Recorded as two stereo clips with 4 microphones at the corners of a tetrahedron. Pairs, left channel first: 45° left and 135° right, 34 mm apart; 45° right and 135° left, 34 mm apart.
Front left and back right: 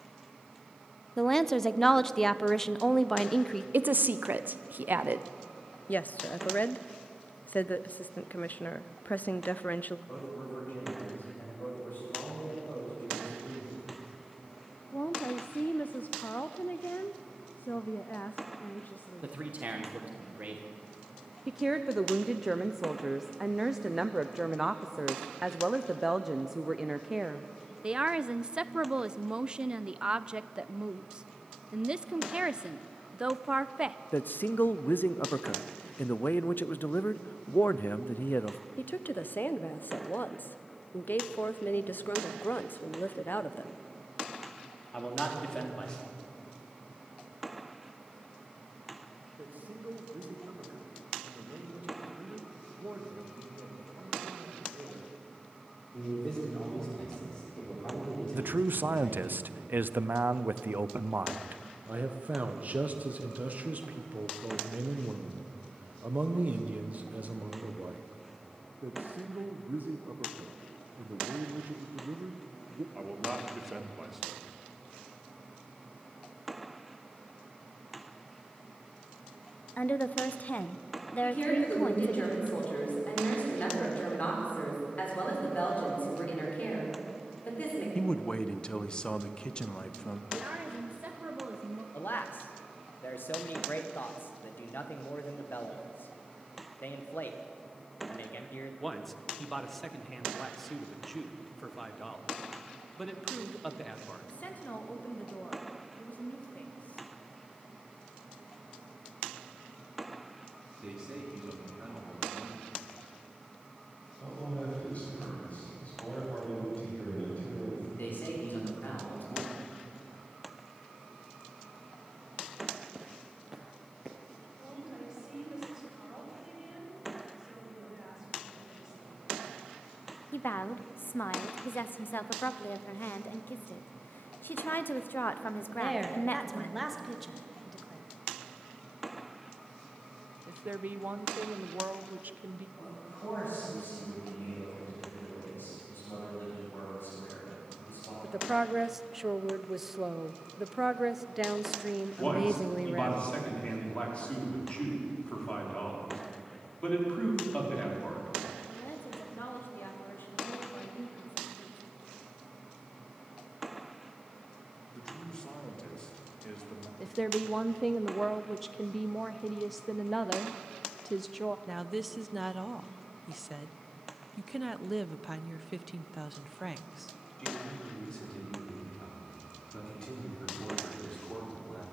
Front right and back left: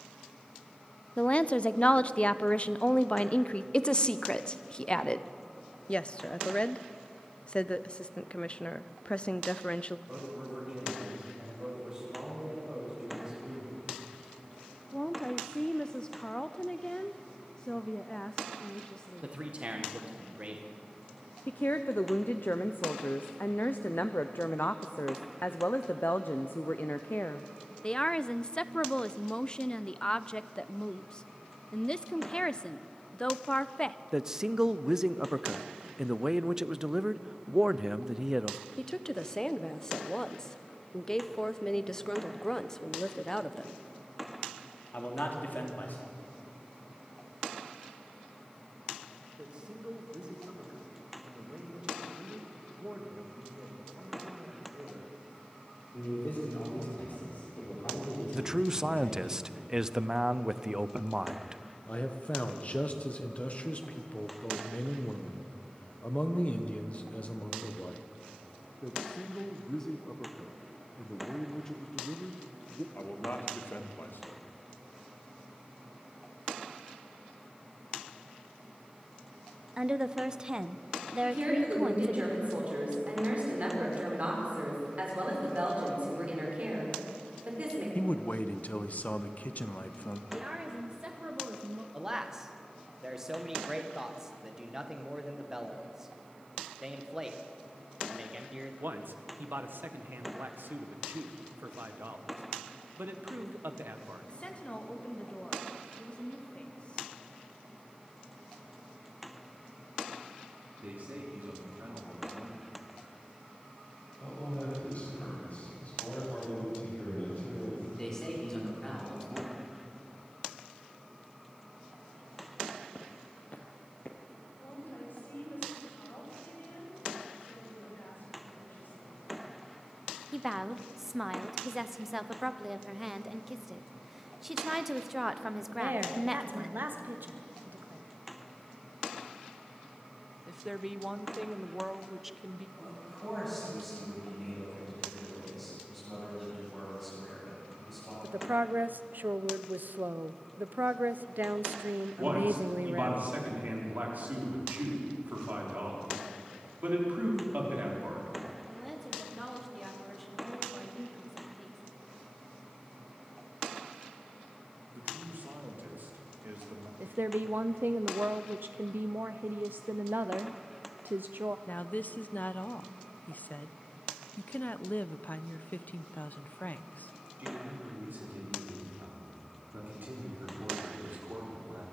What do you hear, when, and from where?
1.2 s a woman speaking: 25° right, 0.6 m
3.7 s a woman speaking: 110° right, 0.8 m
5.9 s a woman speaking: 10° left, 0.6 m
10.1 s a man speaking: 65° left, 9.5 m
14.9 s a woman speaking: 20° left, 0.6 m
19.2 s a man speaking: 175° right, 1.8 m
21.5 s a woman speaking: 55° right, 0.6 m
27.8 s a woman speaking: 90° right, 0.6 m
34.1 s a man speaking: 60° left, 0.6 m
38.8 s a woman speaking: 25° left, 0.9 m
44.9 s a man speaking: 20° right, 3 m
49.4 s a man speaking: 170° right, 3 m
55.9 s a man speaking: 25° right, 5.5 m
58.3 s a man speaking: 155° right, 0.7 m
61.9 s a man speaking: 95° right, 1.3 m
68.8 s a man speaking: 115° right, 1.2 m
73.0 s a man speaking: 50° right, 2 m
79.8 s a woman speaking: 70° left, 0.8 m
81.2 s a woman speaking: 85° left, 5.5 m
88.0 s a man speaking: 15° right, 1.1 m
90.3 s a woman speaking: 175° right, 1.5 m
91.9 s a man speaking: 60° left, 1.5 m
98.8 s a man speaking: 130° left, 1.6 m
104.3 s a woman speaking: 5° left, 2 m
110.8 s a man speaking: 150° left, 3.5 m
114.2 s a man speaking: 5° right, 8.5 m
118.0 s a man speaking: 25° left, 5.5 m
123.0 s footsteps: 70° right, 3 m; by 124.2 s 35° right, 2 m
124.6 s a woman speaking: 55° right, 9 m
130.3 s a woman speaking: 50° left, 0.9 m
135.8 s a woman speaking: 135° left, 2.0 m
140.5 s a woman speaking: 145° right, 0.9 m
142.8 s a man speaking: 40° left, 9.5 m
148.2 s a woman speaking: 145° left, 0.7 m
152.2 s a man speaking: 100° left, 4.5 m
158.7 s a woman speaking: 45° left, 3 m
164.9 s a man speaking: 110° left, 3 m
167.0 s a woman speaking: 135° left, 0.5 m
171.7 s a woman speaking: 50° right, 0.7 m
177.4 s a man speaking: 110° left, 4.5 m